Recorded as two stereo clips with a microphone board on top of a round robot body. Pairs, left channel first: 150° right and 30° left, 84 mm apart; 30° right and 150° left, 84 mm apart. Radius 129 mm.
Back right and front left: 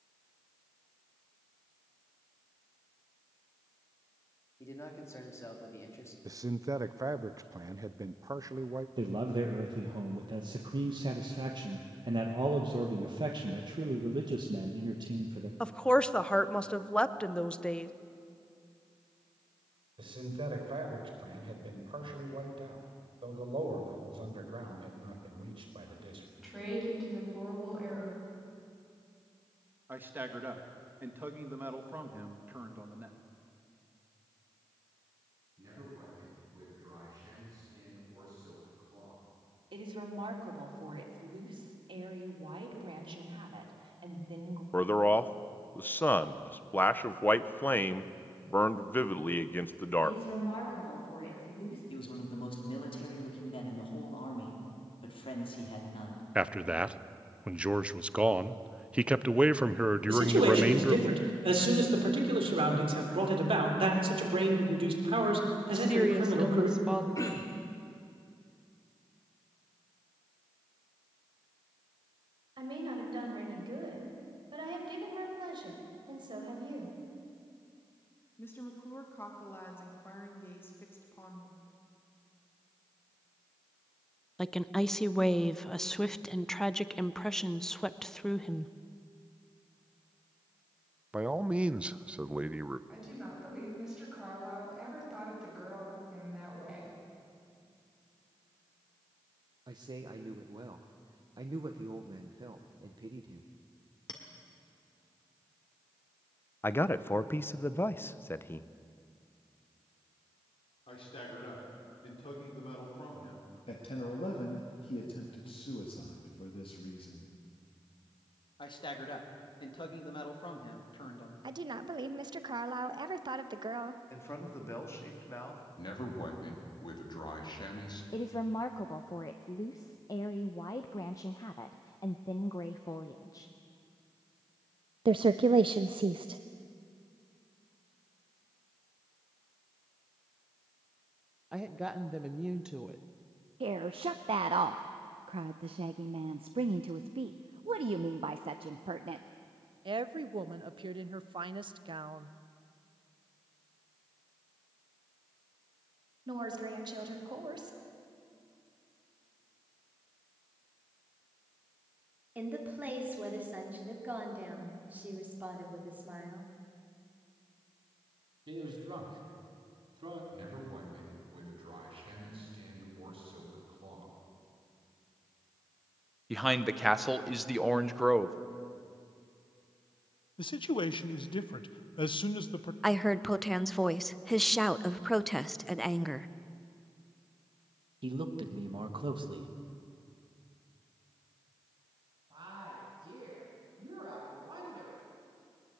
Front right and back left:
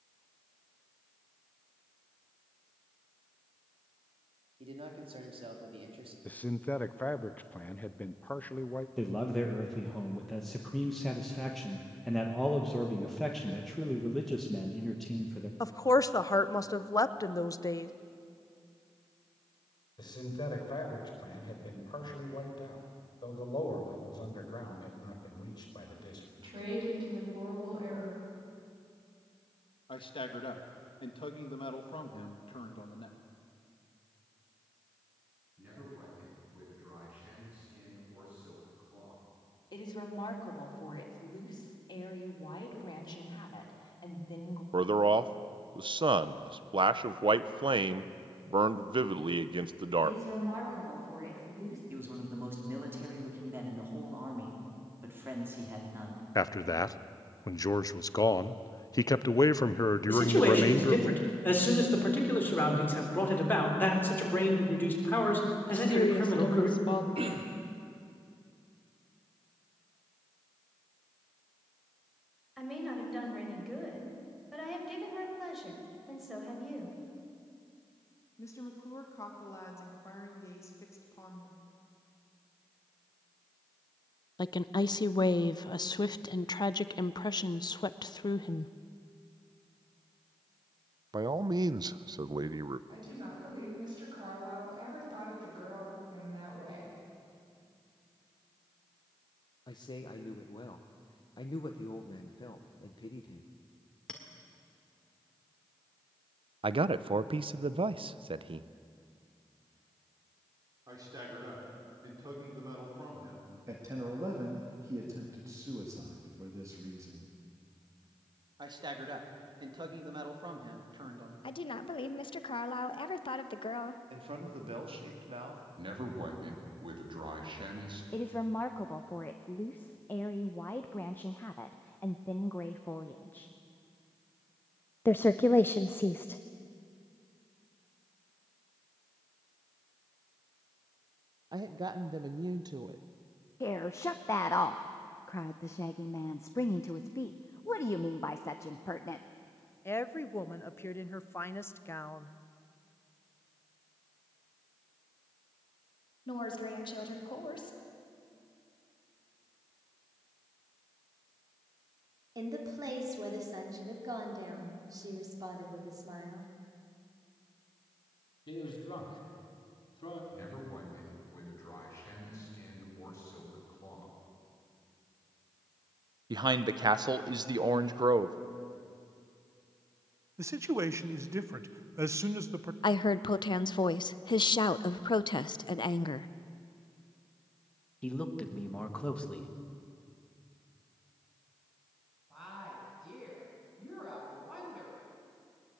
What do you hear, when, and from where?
4.6 s a man speaking: 150° left, 3 m
6.2 s a man speaking: 30° left, 0.7 m
9.0 s a man speaking: 55° left, 1.4 m
15.6 s a woman speaking: 70° right, 0.9 m
20.0 s a man speaking: 10° left, 4.5 m
26.4 s a woman speaking: 120° left, 8.5 m
29.9 s a man speaking: 35° right, 2.5 m
35.6 s a man speaking: 85° left, 9.5 m
39.7 s a woman speaking: 10° left, 3.5 m
44.7 s a man speaking: 145° left, 0.8 m
50.0 s a woman speaking: 155° right, 9 m
51.9 s a man speaking: 145° right, 4 m
56.4 s a man speaking: 40° right, 0.8 m
60.1 s a man speaking: 40° left, 3.5 m
65.7 s a woman speaking: 50° right, 1.8 m
67.2 s throat clearing: 160° left, 0.9 m
72.6 s a woman speaking: 60° left, 5 m
78.4 s a woman speaking: 85° right, 2.5 m
84.4 s a woman speaking: 65° right, 0.6 m
91.1 s a man speaking: 105° left, 0.5 m
92.9 s a woman speaking: 115° left, 8.5 m
99.7 s a man speaking: straight ahead, 1.1 m
104.1 s a clink: 110° right, 1.9 m
106.6 s a man speaking: 145° left, 0.7 m
110.9 s a man speaking: 160° right, 3.5 m
113.7 s a man speaking: 155° right, 1.8 m
118.6 s a man speaking: 175° right, 2.5 m
121.4 s a woman speaking: 5° right, 1.1 m
124.1 s a man speaking: 150° left, 2.5 m
125.8 s a man speaking: 175° left, 3 m
128.1 s a woman speaking: 100° right, 0.7 m
135.1 s a woman speaking: 35° left, 0.6 m
141.5 s a woman speaking: 110° left, 0.6 m
143.6 s a woman speaking: 30° left, 0.6 m
149.8 s a woman speaking: 30° left, 0.8 m
156.3 s a woman speaking: straight ahead, 2.5 m
162.3 s a woman speaking: 100° left, 3 m
168.5 s a man speaking: straight ahead, 4 m
170.3 s a man speaking: 30° left, 7.5 m
176.3 s a man speaking: 120° left, 0.8 m
180.4 s a man speaking: 155° right, 0.9 m
182.8 s a woman speaking: 60° right, 0.6 m
188.0 s a man speaking: 45° left, 1.7 m
192.3 s a woman speaking: 70° left, 7.5 m